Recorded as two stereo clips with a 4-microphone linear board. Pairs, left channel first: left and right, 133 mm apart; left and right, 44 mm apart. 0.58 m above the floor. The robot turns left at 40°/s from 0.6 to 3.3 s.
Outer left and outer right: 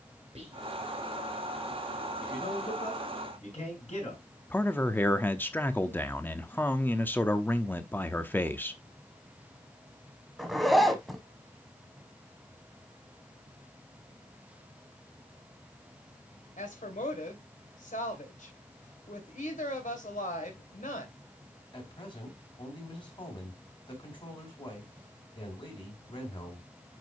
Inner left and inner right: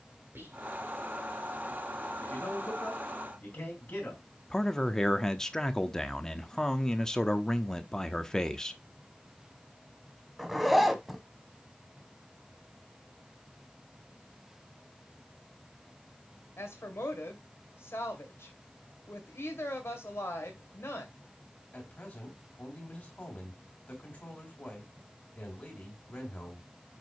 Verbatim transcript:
If you don't look up, you can't get up. Part of her hair had straggled down and hung in a sort of ringlet by her face. As for motive, salvage. With either of us alive, none. At present, only Miss Holman, the controller's wife, and Lady Renhelm.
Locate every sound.
0.3 s whispering: 50° right (ahead or behind), 2 m
2.2 s a man speaking: 95° left, 4.5 m; by 4.2 s 50° left, 4.5 m
4.5 s a man speaking: 15° left (ahead or behind), 0.8 m
10.4 s a zipper: centre (ahead or behind), 0.9 m
16.6 s a woman speaking: 70° left (ahead or behind), 2.5 m
21.7 s a man speaking: 40° left (ahead or behind), 3.5 m